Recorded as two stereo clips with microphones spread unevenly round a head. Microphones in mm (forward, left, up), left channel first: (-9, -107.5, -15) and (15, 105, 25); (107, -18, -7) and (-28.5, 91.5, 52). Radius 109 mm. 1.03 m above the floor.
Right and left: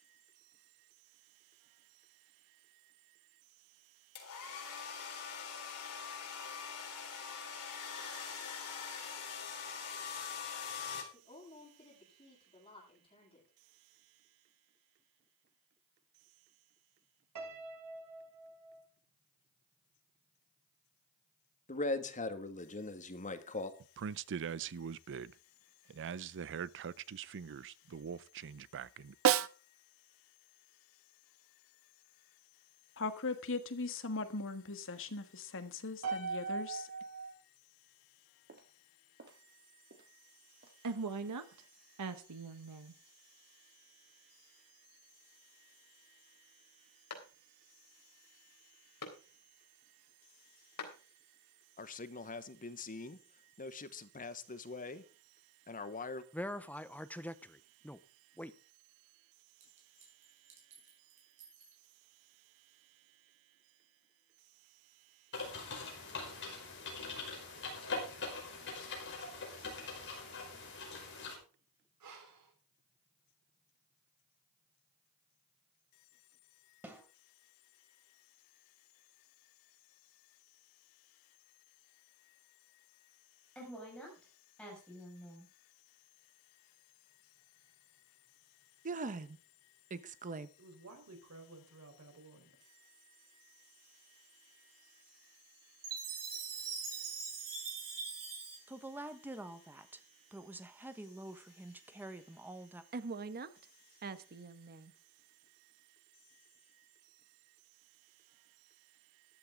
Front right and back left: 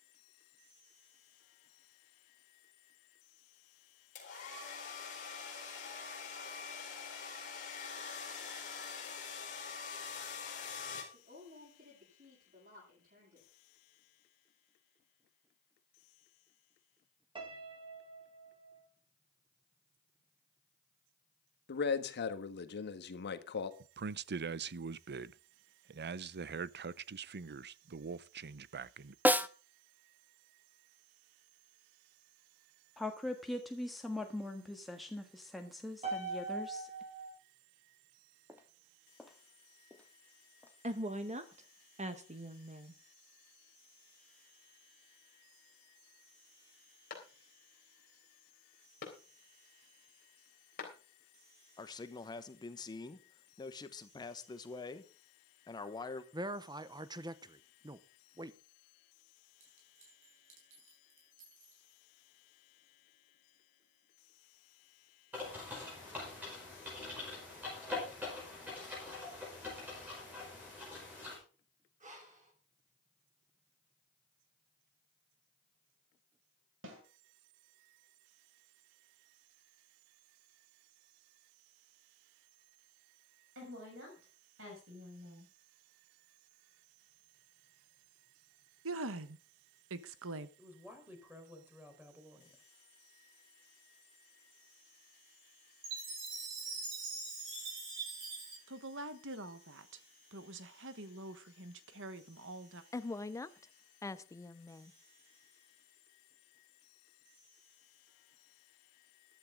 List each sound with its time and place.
4.2 s a hair dryer: 85° right, 4 m
11.1 s a woman speaking: 165° right, 9.5 m
17.4 s a piano: 75° left, 3.5 m
21.7 s a man speaking: 40° right, 1.4 m
23.8 s a man speaking: 115° left, 0.5 m
29.2 s a snare drum: 65° left, 0.7 m
33.0 s a woman speaking: 125° right, 1.5 m
36.0 s a piano: 90° left, 6.5 m
38.5 s footsteps: 85° left, 1.5 m; by 40.7 s 50° left, 2.5 m
40.8 s a woman speaking: 85° left, 1.1 m
47.1 s a clap: 85° right, 3.5 m
51.8 s a man speaking: 75° right, 1.0 m
56.3 s a man speaking: 135° right, 0.7 m
59.6 s a clink: 145° left, 7 m
65.3 s a bird: 135° right, 5 m
72.0 s breathing: 90° left, 4 m
76.8 s a snare drum: 165° left, 2.5 m
83.5 s a woman speaking: straight behind, 6 m
88.8 s a woman speaking: 140° left, 1.0 m
90.6 s a woman speaking: 60° left, 4 m
95.8 s a chime: 130° left, 8.5 m
98.7 s a woman speaking: 170° left, 1.2 m
102.9 s a woman speaking: 35° left, 0.9 m